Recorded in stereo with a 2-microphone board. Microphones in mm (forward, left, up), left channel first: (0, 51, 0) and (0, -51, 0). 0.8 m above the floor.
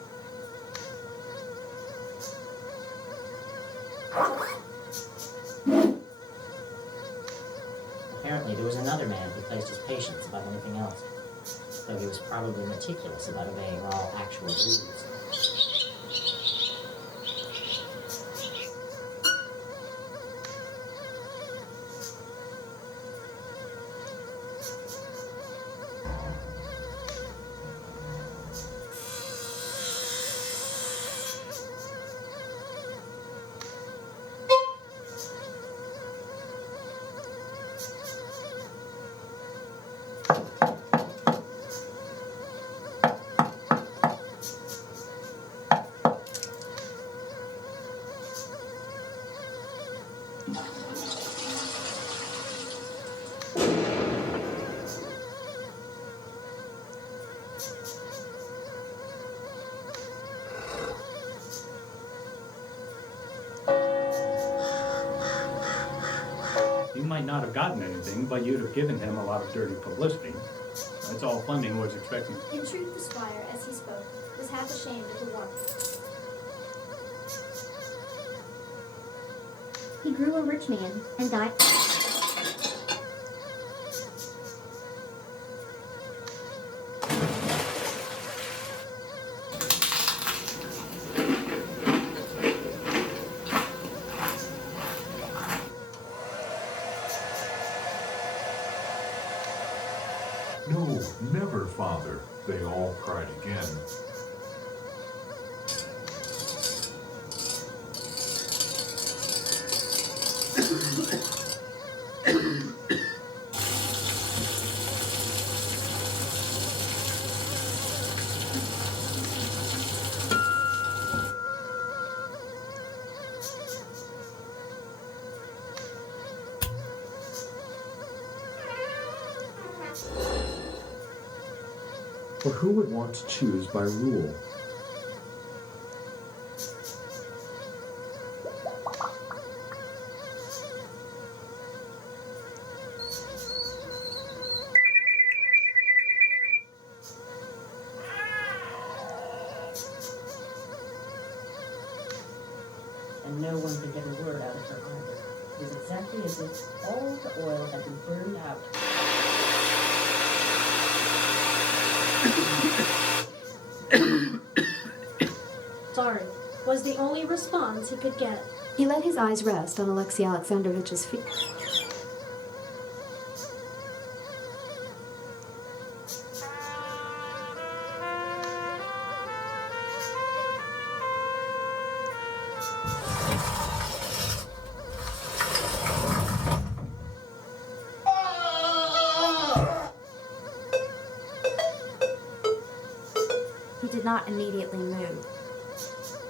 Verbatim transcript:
Apparently there was another man who placed his patience above anything else, though he was probably meticulous about obeying all actual rules. You might not have gotten anything, but you'd have given him a lot of dirty publicity. That's all Fleming was expecting. In truth, the squire, as he spoke, was half ashamed of the warmth. He grew a rich man and died. No, never, Father, they all cried again. For who would want to choose by rule? And no one could get a word out of her either. It was exactly as if all the oil had been burned out. Sorry, was the only response he could get. He let his eyes rest on Alexei Alexandrovich's feet. He did not immediately move.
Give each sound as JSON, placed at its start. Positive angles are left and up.
{"t": 4.1, "sound": "a zipper", "side_deg": -10, "distance_m": 2.5}
{"t": 5.7, "sound": "a whoosh", "side_deg": 10, "distance_m": 1.0}
{"t": 8.1, "sound": "a man speaking", "side_deg": -50, "distance_m": 0.9}
{"t": 14.5, "sound": "a bird", "side_deg": 20, "distance_m": 1.9}
{"t": 19.2, "sound": "a violin", "side_deg": 35, "distance_m": 0.7}
{"t": 26.1, "sound": "a sliding door", "side_deg": -40, "distance_m": 0.8}
{"t": 28.9, "sound": "sawing", "side_deg": 10, "distance_m": 1.2}
{"t": 34.5, "sound": "a violin", "side_deg": -25, "distance_m": 1.3}
{"t": 40.3, "sound": "knocking", "side_deg": -30, "distance_m": 0.5}
{"t": 46.3, "sound": "crumpling", "side_deg": 30, "distance_m": 0.7}
{"t": 50.5, "sound": "a toilet flushing", "side_deg": 45, "distance_m": 1.5}
{"t": 53.5, "sound": "an explosion", "side_deg": 30, "distance_m": 1.6}
{"t": 60.5, "sound": "breathing", "side_deg": 25, "distance_m": 1.5}
{"t": 63.7, "sound": "a bell", "side_deg": 55, "distance_m": 0.5}
{"t": 66.9, "sound": "a man speaking", "side_deg": 15, "distance_m": 0.9}
{"t": 72.5, "sound": "a woman speaking", "side_deg": 35, "distance_m": 1.9}
{"t": 75.6, "sound": "a dropped coin", "side_deg": -5, "distance_m": 1.8}
{"t": 80.0, "sound": "a woman speaking", "side_deg": -25, "distance_m": 0.8}
{"t": 81.6, "sound": "breaking glass", "side_deg": 45, "distance_m": 0.5}
{"t": 87.0, "sound": "a splash", "side_deg": 5, "distance_m": 0.5}
{"t": 89.5, "sound": "chewing", "side_deg": -10, "distance_m": 0.5}
{"t": 95.9, "sound": "a hair dryer", "side_deg": -35, "distance_m": 1.4}
{"t": 100.7, "sound": "a man speaking", "side_deg": -25, "distance_m": 1.2}
{"t": 105.7, "sound": "a clink", "side_deg": 60, "distance_m": 0.6}
{"t": 110.5, "sound": "a cough", "side_deg": -25, "distance_m": 1.5}
{"t": 113.5, "sound": "boiling", "side_deg": -60, "distance_m": 1.2}
{"t": 120.3, "sound": "a guitar", "side_deg": 35, "distance_m": 0.8}
{"t": 126.6, "sound": "a pop", "side_deg": 40, "distance_m": 0.5}
{"t": 128.6, "sound": "a squeak", "side_deg": -10, "distance_m": 2.0}
{"t": 130.0, "sound": "a whoosh", "side_deg": 55, "distance_m": 0.8}
{"t": 132.4, "sound": "a man speaking", "side_deg": -25, "distance_m": 0.6}
{"t": 138.4, "sound": "a pop", "side_deg": 0, "distance_m": 0.6}
{"t": 143.0, "sound": "a squeak", "side_deg": 25, "distance_m": 2.0}
{"t": 144.8, "sound": "an alarm", "side_deg": -65, "distance_m": 0.6}
{"t": 148.0, "sound": "a cat meowing", "side_deg": 10, "distance_m": 2.0}
{"t": 153.2, "sound": "a woman speaking", "side_deg": -60, "distance_m": 1.0}
{"t": 158.7, "sound": "a hair dryer", "side_deg": 15, "distance_m": 0.7}
{"t": 162.2, "sound": "a cough", "side_deg": 10, "distance_m": 0.5}
{"t": 165.9, "sound": "a woman speaking", "side_deg": -50, "distance_m": 1.0}
{"t": 168.8, "sound": "a woman speaking", "side_deg": 5, "distance_m": 0.7}
{"t": 171.3, "sound": "a bird", "side_deg": 65, "distance_m": 0.9}
{"t": 176.4, "sound": "a trumpet", "side_deg": 30, "distance_m": 1.6}
{"t": 182.8, "sound": "a sliding door", "side_deg": -10, "distance_m": 2.0}
{"t": 188.1, "sound": "a scream", "side_deg": 20, "distance_m": 1.4}
{"t": 190.7, "sound": "a ringtone", "side_deg": 0, "distance_m": 1.8}
{"t": 193.8, "sound": "a woman speaking", "side_deg": -15, "distance_m": 0.7}